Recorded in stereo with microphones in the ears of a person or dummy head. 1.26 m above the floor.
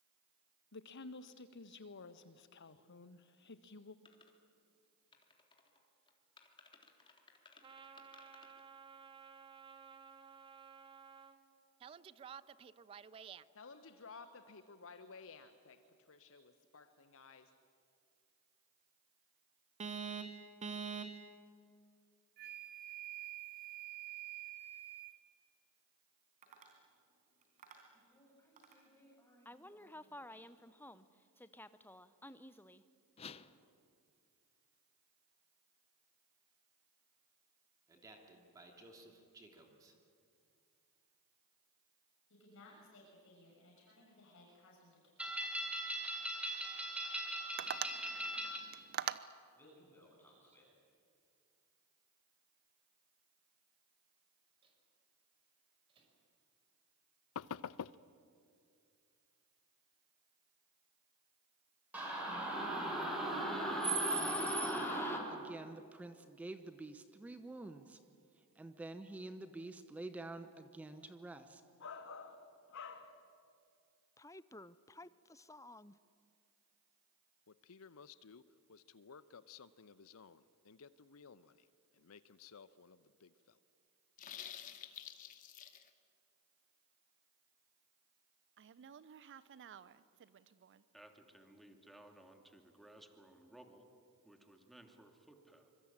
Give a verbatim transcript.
The candlestick is yours, Miss Calhoun. If you will... Tell him to draw up the paper right away, Anne. Tell him to draw up the paper right away, Anne, begged Patricia with sparkling eyes. I wonder how far I am from home, said Capitola, uneasily. Adapted by Joseph Jacobs. You could not mistake the figure in a turn of the head causing the... Will you will, Hunsway? Again, the prince gave the beast three wounds, and then he and the beast lay down again to rest. Piper, pipe the song. What Peter must do was to work up something of his own and get the real money and make himself one of the big fellas. I have known her half an hour, said Winterbourne. Atherton leaped out onto the grass-grown rubble, which was meant for a footpath.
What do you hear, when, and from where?
0.7 s a woman speaking: 55° left (ahead or behind), 1.4 m
4.0 s typing on a keyboard: 30° left (ahead or behind), 3 m
7.6 s a trumpet: 30° right (ahead or behind), 1.0 m
11.8 s a woman speaking: 25° right (ahead or behind), 0.8 m
13.6 s a woman speaking: 60° left (ahead or behind), 1.2 m
19.8 s an alarm: 40° right (ahead or behind), 1.6 m
22.4 s a flute: 45° right (ahead or behind), 0.8 m
26.4 s tapping: 45° right (ahead or behind), 3.5 m
27.9 s a woman speaking: 10° left (ahead or behind), 6.5 m
29.4 s a woman speaking: 5° left (ahead or behind), 0.8 m
33.2 s a whoosh: 30° left (ahead or behind), 0.9 m
37.9 s a man speaking: 15° right (ahead or behind), 2.5 m
42.3 s a woman speaking: 65° left (ahead or behind), 6 m
45.2 s a bell: 10° right (ahead or behind), 3 m
47.6 s tapping: 45° right (ahead or behind), 0.7 m
49.5 s a man speaking: 10° left (ahead or behind), 10 m
54.6 s a microwave: 25° right (ahead or behind), 6 m
57.4 s knocking: 65° left (ahead or behind), 0.6 m
61.9 s a siren: 5° right (ahead or behind), 8.5 m; by 65.2 s 20° left (ahead or behind), 5 m
65.3 s a woman speaking: 5° right (ahead or behind), 0.8 m
71.8 s a shout: 60° left (ahead or behind), 2.5 m
74.2 s a woman speaking: 15° left (ahead or behind), 0.6 m
77.5 s a man speaking: 85° left, 0.8 m
84.2 s a crack: 45° left (ahead or behind), 2 m
88.6 s a woman speaking: 55° right (ahead or behind), 0.7 m
90.9 s a man speaking: 5° left (ahead or behind), 2.5 m